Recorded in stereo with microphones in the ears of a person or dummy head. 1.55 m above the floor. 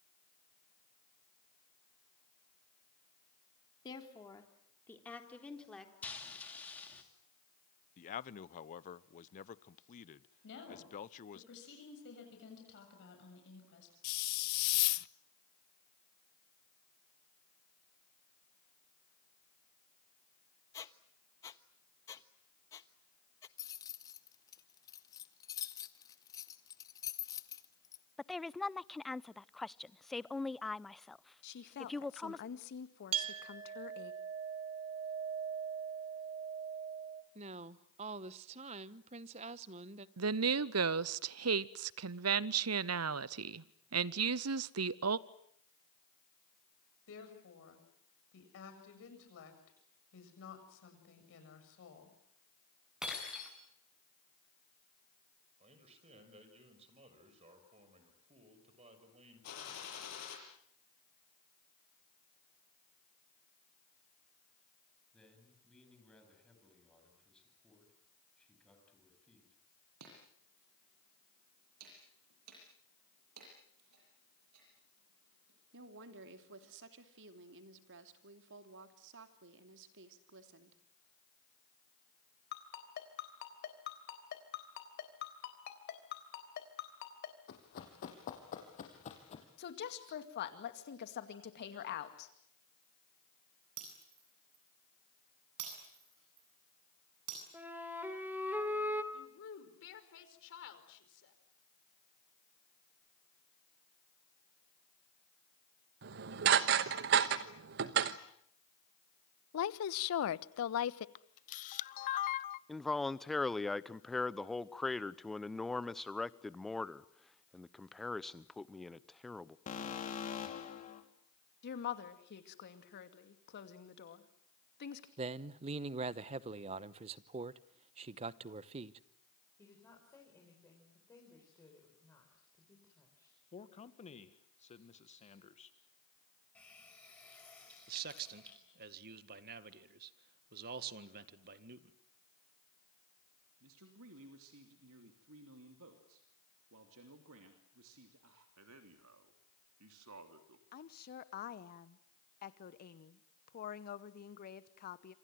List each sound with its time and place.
3.9 s a woman speaking: 20° left (ahead or behind), 3 m; by 5.9 s centre (ahead or behind), 4 m
6.0 s frying: 10° left (ahead or behind), 3.5 m
8.0 s a man speaking: 40° left (ahead or behind), 0.9 m
10.4 s a woman speaking: 65° left (ahead or behind), 7 m
14.0 s a hiss: 50° left (ahead or behind), 0.7 m
20.7 s a squeak: 15° left (ahead or behind), 1.2 m
23.6 s keys jangling: 20° left (ahead or behind), 0.7 m
28.2 s a woman speaking: 5° left (ahead or behind), 0.5 m
31.4 s a woman speaking: 60° left (ahead or behind), 2.0 m
33.1 s a clink: 30° right (ahead or behind), 1.1 m
37.4 s a woman speaking: 35° right (ahead or behind), 0.9 m
40.2 s a woman speaking: 70° right (ahead or behind), 0.6 m
47.1 s a woman speaking: 70° left (ahead or behind), 7.5 m
53.0 s breaking glass: centre (ahead or behind), 6.5 m
55.6 s a man speaking: 35° right (ahead or behind), 6 m
59.4 s a gunshot: 75° left (ahead or behind), 6 m
65.1 s a man speaking: 5° left (ahead or behind), 8 m
70.0 s chopping: 80° right, 8.5 m
75.7 s a woman speaking: 65° right (ahead or behind), 2.5 m
82.5 s a ringtone: 55° left (ahead or behind), 3.5 m
87.5 s running footsteps: 50° left (ahead or behind), 4 m; by 89.5 s 35° left (ahead or behind), 3.5 m
89.6 s a woman speaking: 55° left (ahead or behind), 2 m
93.8 s breaking glass: 70° right (ahead or behind), 8 m
97.5 s a flute: 10° right (ahead or behind), 2.5 m
99.1 s a woman speaking: 70° left (ahead or behind), 5 m
106.0 s dishes clattering: 45° right (ahead or behind), 0.9 m
109.5 s a woman speaking: 75° left (ahead or behind), 1.1 m
111.2 s a camera shutter: 40° left (ahead or behind), 0.8 m
112.7 s a man speaking: centre (ahead or behind), 0.8 m
119.7 s an alarm: 40° left (ahead or behind), 3 m
121.6 s a woman speaking: 55° left (ahead or behind), 2.5 m
125.2 s a man speaking: 35° right (ahead or behind), 0.7 m
129.6 s a woman speaking: 15° left (ahead or behind), 5 m
133.5 s a man speaking: 35° left (ahead or behind), 1.8 m
136.6 s a running tap: 10° left (ahead or behind), 5 m
137.9 s a man speaking: 50° right (ahead or behind), 1.6 m
143.6 s a man speaking: 75° right (ahead or behind), 2.5 m
148.6 s a man speaking: 75° right (ahead or behind), 3 m
150.7 s a woman speaking: 50° left (ahead or behind), 1.2 m